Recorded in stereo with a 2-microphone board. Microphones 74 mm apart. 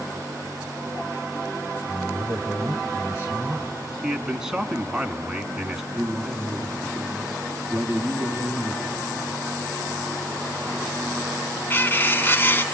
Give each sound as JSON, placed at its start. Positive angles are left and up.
{"t": 1.9, "sound": "a man speaking", "side_deg": -25, "distance_m": 1.5}
{"t": 4.0, "sound": "a man speaking", "side_deg": -10, "distance_m": 1.2}
{"t": 5.9, "sound": "a man speaking", "side_deg": 0, "distance_m": 1.7}
{"t": 11.7, "sound": "cutlery clinking", "side_deg": 30, "distance_m": 1.0}